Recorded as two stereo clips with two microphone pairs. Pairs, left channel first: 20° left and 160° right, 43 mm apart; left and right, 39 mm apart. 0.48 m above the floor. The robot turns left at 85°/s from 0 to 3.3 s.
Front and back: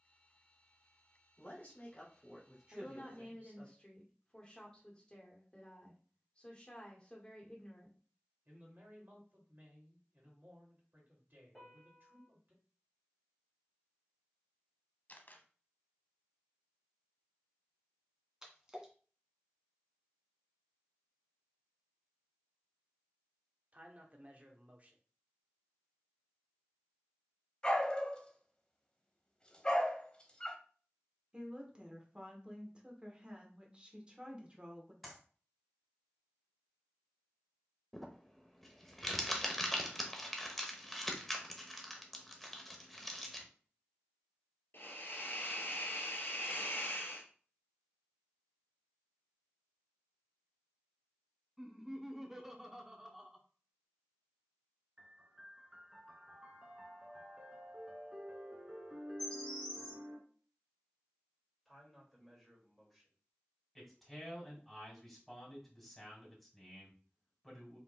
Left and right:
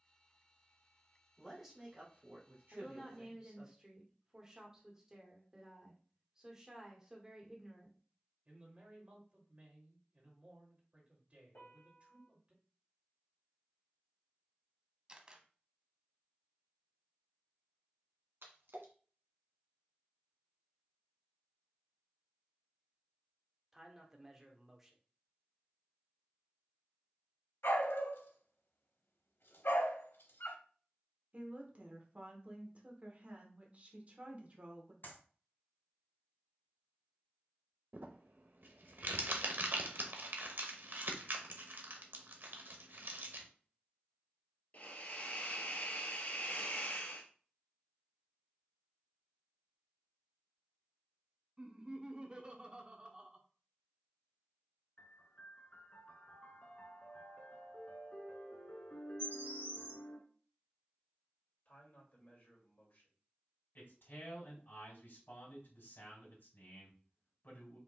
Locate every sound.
1.4 s a man speaking: 10° left, 1.6 m; by 3.7 s 150° right, 1.6 m
2.7 s a woman speaking: 25° left, 1.5 m; by 8.0 s 25° right, 1.5 m
8.4 s a man speaking: 135° right, 2.5 m
11.5 s a piano: 105° left, 2.5 m
15.1 s a camera shutter: 20° right, 0.7 m
18.4 s a splash: 80° right, 1.4 m
23.7 s a man speaking: 165° right, 1.1 m
27.6 s a dog barking: 90° left, 0.7 m
31.3 s a woman speaking: 105° right, 1.2 m
35.0 s a clap: 110° left, 3 m
37.9 s crumpling: 65° right, 0.8 m
44.7 s a hiss: 55° left, 1.5 m
51.6 s laughter: 90° right, 0.8 m
55.0 s a piano: 135° left, 1.0 m
59.2 s a bird: 90° left, 2.5 m
61.6 s a man speaking: 115° left, 2.5 m
63.8 s a man speaking: 105° left, 3 m